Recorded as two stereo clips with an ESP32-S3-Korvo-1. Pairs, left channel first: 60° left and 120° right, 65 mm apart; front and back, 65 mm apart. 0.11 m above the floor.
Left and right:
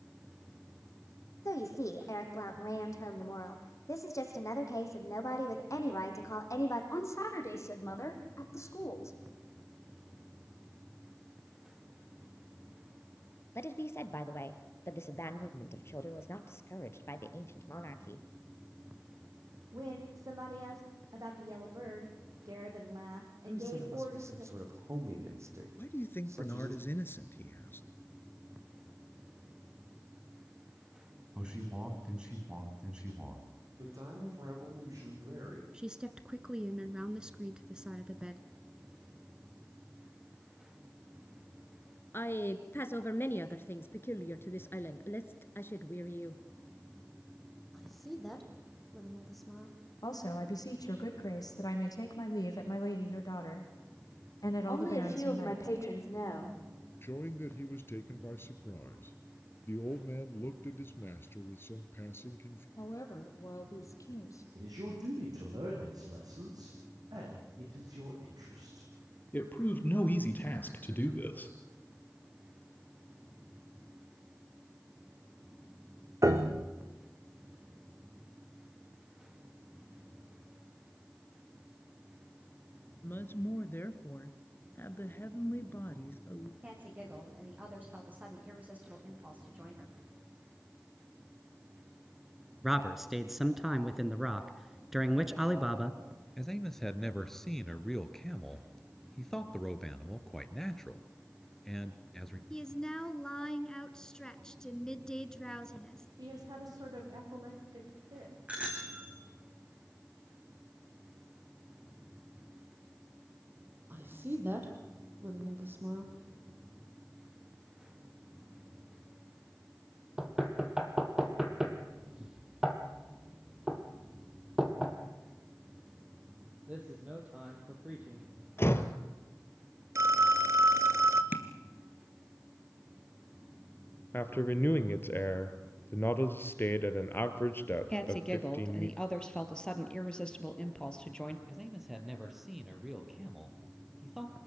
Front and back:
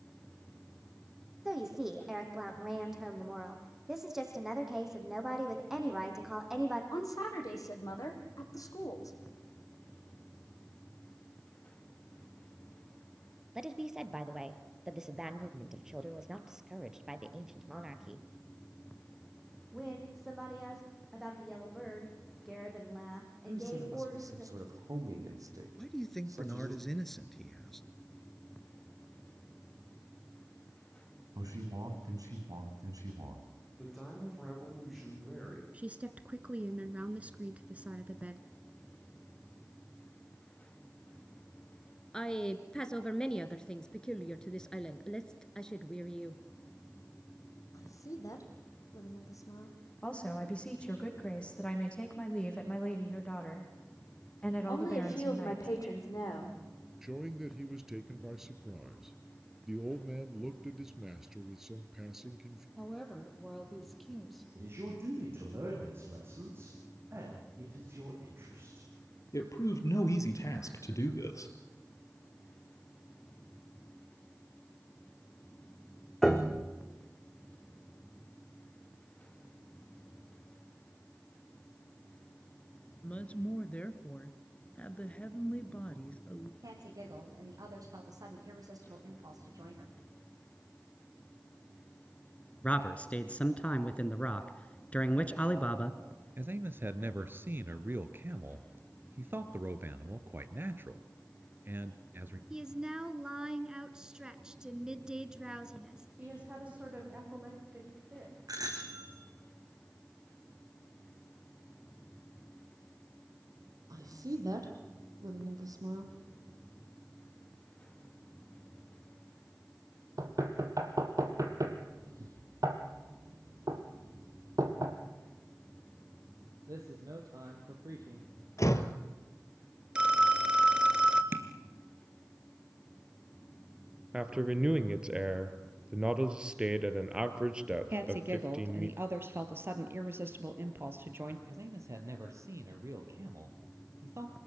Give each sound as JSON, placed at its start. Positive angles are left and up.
{"t": 1.4, "sound": "a woman speaking", "azimuth_deg": 95, "distance_m": 4.5}
{"t": 6.9, "sound": "a woman speaking", "azimuth_deg": 20, "distance_m": 4.5}
{"t": 13.6, "sound": "a woman speaking", "azimuth_deg": 100, "distance_m": 2.0}
{"t": 19.7, "sound": "a woman speaking", "azimuth_deg": -90, "distance_m": 6.0}
{"t": 23.5, "sound": "a man speaking", "azimuth_deg": -160, "distance_m": 4.5}
{"t": 25.8, "sound": "a man speaking", "azimuth_deg": 80, "distance_m": 1.3}
{"t": 31.4, "sound": "a man speaking", "azimuth_deg": 165, "distance_m": 8.0}
{"t": 33.8, "sound": "a man speaking", "azimuth_deg": -90, "distance_m": 9.5}
{"t": 35.7, "sound": "a woman speaking", "azimuth_deg": -175, "distance_m": 1.1}
{"t": 42.1, "sound": "a woman speaking", "azimuth_deg": 70, "distance_m": 1.5}
{"t": 47.7, "sound": "a woman speaking", "azimuth_deg": -25, "distance_m": 4.5}
{"t": 50.0, "sound": "a woman speaking", "azimuth_deg": 70, "distance_m": 5.0}
{"t": 54.7, "sound": "a woman speaking", "azimuth_deg": 20, "distance_m": 5.5}
{"t": 57.0, "sound": "a man speaking", "azimuth_deg": 100, "distance_m": 1.5}
{"t": 62.8, "sound": "a woman speaking", "azimuth_deg": 90, "distance_m": 4.0}
{"t": 64.5, "sound": "a man speaking", "azimuth_deg": -130, "distance_m": 7.0}
{"t": 69.3, "sound": "a man speaking", "azimuth_deg": 5, "distance_m": 3.0}
{"t": 76.2, "sound": "a piano", "azimuth_deg": -85, "distance_m": 2.5}
{"t": 83.0, "sound": "a woman speaking", "azimuth_deg": 50, "distance_m": 1.5}
{"t": 86.6, "sound": "a woman speaking", "azimuth_deg": 175, "distance_m": 5.5}
{"t": 92.6, "sound": "a man speaking", "azimuth_deg": -35, "distance_m": 1.3}
{"t": 96.4, "sound": "a man speaking", "azimuth_deg": 145, "distance_m": 1.6}
{"t": 102.5, "sound": "a woman speaking", "azimuth_deg": 120, "distance_m": 1.2}
{"t": 106.2, "sound": "a woman speaking", "azimuth_deg": -110, "distance_m": 8.0}
{"t": 108.5, "sound": "a bicycle bell", "azimuth_deg": 170, "distance_m": 6.0}
{"t": 113.9, "sound": "a woman speaking", "azimuth_deg": -175, "distance_m": 5.0}
{"t": 120.2, "sound": "knocking", "azimuth_deg": 160, "distance_m": 2.5}
{"t": 126.7, "sound": "a man speaking", "azimuth_deg": 175, "distance_m": 3.0}
{"t": 128.6, "sound": "a door slam", "azimuth_deg": 20, "distance_m": 1.5}
{"t": 129.9, "sound": "a phone ringing", "azimuth_deg": -115, "distance_m": 1.0}
{"t": 131.3, "sound": "tapping", "azimuth_deg": -155, "distance_m": 1.9}
{"t": 134.1, "sound": "a man speaking", "azimuth_deg": 105, "distance_m": 1.8}
{"t": 137.9, "sound": "a woman speaking", "azimuth_deg": 135, "distance_m": 2.5}
{"t": 141.5, "sound": "a man speaking", "azimuth_deg": 155, "distance_m": 3.5}